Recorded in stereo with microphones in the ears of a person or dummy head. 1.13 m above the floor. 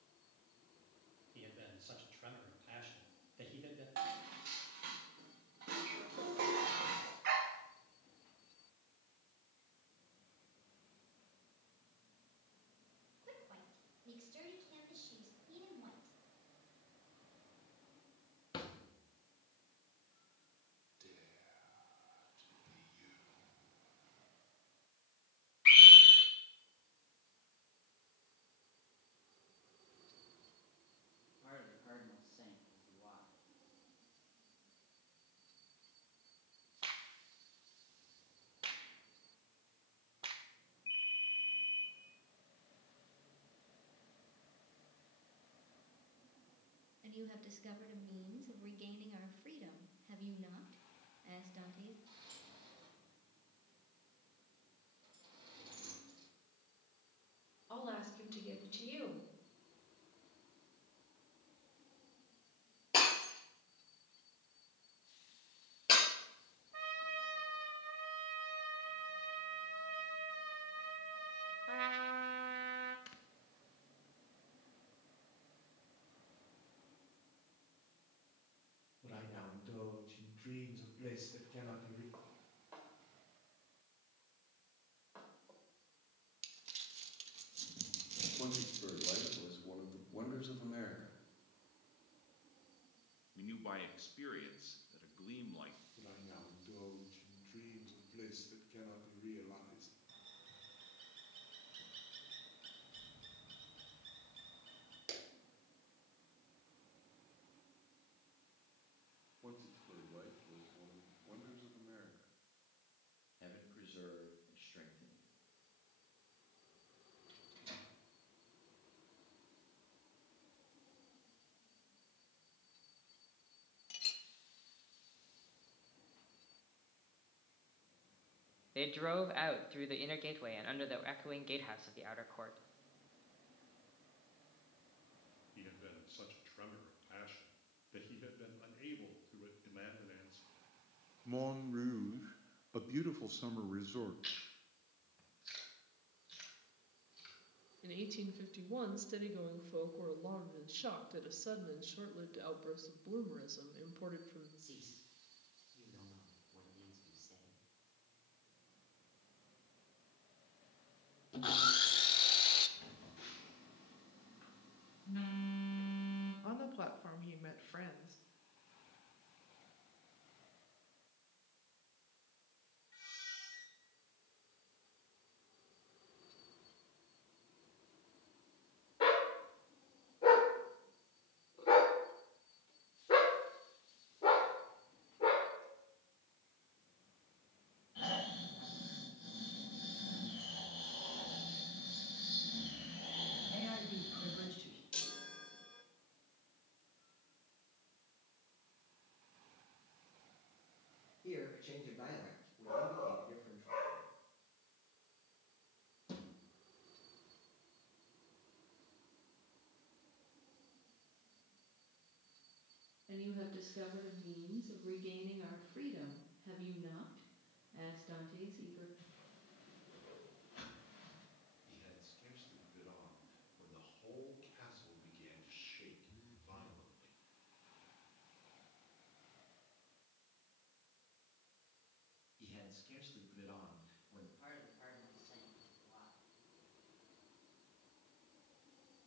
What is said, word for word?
He had been such a tremor of passion that he had been Quick White. Make sturdy canvas shoes clean and white. Heart of the Cardinal sank as he watched. And you have discovered a means of regaining our freedom, have you not? Asked Dante. I'll ask him to give it to you. But I now indulge in dreams of bliss that cannot be reached. Twinsburg Light was one of the wonders of America. We knew by experience that a gleam like... But I now indulge in dreams of bliss that cannot be realized. Twinsburg Light was one of the wonders of America. Heaven preserve and strengthen you. They drove out through the inner gateway and under the echoing gatehouse of the outer court. He had been in such a tremor of passion that he had been unable to demand an answer. Montrouge, a beautiful summer resort. In eighteen fifty-one, steady-going folk were alarmed and shocked at a sudden and short-lived outburst of bloomerism imported from... Cease. You know not what it is you say. On the platform he met friends. Here, a change of dialect would indicate a different tradition. And you have discovered a means of regaining our freedom, have you not? Asked Dante's eager. He had scarcely put it on when the whole castle began to shake violently. He had scarcely put it on when the heart of the Cardinal sank as he watched.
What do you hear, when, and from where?
1.3 s a man speaking: 50° right (ahead or behind), 2 m
4.0 s dishes clattering: 60° right (ahead or behind), 1.1 m
7.2 s a dog barking: 55° right (ahead or behind), 1.3 m
13.2 s a woman speaking: 45° right (ahead or behind), 4.5 m
18.5 s a thud: 25° left (ahead or behind), 0.8 m
21.0 s whispering: 60° right (ahead or behind), 3 m
25.6 s a scream: 65° left (ahead or behind), 6 m
31.4 s a man speaking: 30° left (ahead or behind), 2.0 m
36.8 s a crack: 30° right (ahead or behind), 0.6 m
40.9 s a ringtone: 20° left (ahead or behind), 3.5 m
47.0 s a woman speaking: 40° right (ahead or behind), 1.4 m
52.1 s a sliding door: 25° right (ahead or behind), 4.5 m
57.7 s a woman speaking: 15° left (ahead or behind), 5 m
62.9 s breaking glass: 35° left (ahead or behind), 5 m
66.7 s a trumpet: 65° right (ahead or behind), 1.4 m
71.7 s a trumpet: 55° right (ahead or behind), 0.6 m
73.1 s snoring: 85° left, 1.0 m
79.0 s a man speaking: 40° left (ahead or behind), 6.5 m
82.1 s dishes clattering: 10° right (ahead or behind), 2.5 m
86.4 s crumpling: 35° right (ahead or behind), 1.1 m
88.4 s a man speaking: 30° left (ahead or behind), 3 m
93.3 s a man speaking: 75° left (ahead or behind), 1.2 m
96.0 s a man speaking: 45° left (ahead or behind), 2.5 m
100.1 s a bird: 75° right (ahead or behind), 1.5 m
105.1 s a clap: 55° right (ahead or behind), 2.5 m
109.4 s a man speaking: 15° right (ahead or behind), 1.8 m
113.4 s a man speaking: 55° left (ahead or behind), 2 m
117.3 s a microwave: 30° right (ahead or behind), 4 m
123.9 s a clink: 40° left (ahead or behind), 0.7 m
128.8 s a man speaking: 5° right (ahead or behind), 0.8 m
135.6 s a man speaking: 60° left (ahead or behind), 1.4 m
141.2 s a man speaking: 15° right (ahead or behind), 0.6 m
144.2 s chewing: 5° right (ahead or behind), 4 m
147.8 s a woman speaking: 45° right (ahead or behind), 1.2 m
154.6 s a man speaking: 35° right (ahead or behind), 3.5 m
161.3 s sawing: 30° left (ahead or behind), 0.6 m
162.8 s a phone buzzing: 75° left (ahead or behind), 4 m
166.4 s a woman speaking: 65° left (ahead or behind), 1.1 m
172.9 s a squeak: 20° left (ahead or behind), 1.1 m
179.0 s a dog barking: 25° left (ahead or behind), 1.4 m
185.6 s a cowbell: 15° right (ahead or behind), 3 m
187.9 s snoring: 85° left, 6.5 m
193.4 s a man speaking: 50° left (ahead or behind), 6 m
194.9 s a chime: 10° left (ahead or behind), 0.7 m
201.2 s a man speaking: 30° left (ahead or behind), 2.5 m
202.7 s a shout: 50° left (ahead or behind), 5 m
206.1 s a thud: 30° left (ahead or behind), 6 m
213.1 s a woman speaking: 45° right (ahead or behind), 1.6 m
219.0 s a whoosh: 85° left, 5.5 m
221.7 s a man speaking: 65° left (ahead or behind), 6 m
226.1 s a phone buzzing: 20° left (ahead or behind), 0.8 m
232.4 s a man speaking: 50° left (ahead or behind), 6 m
234.4 s a man speaking: 35° left (ahead or behind), 6.5 m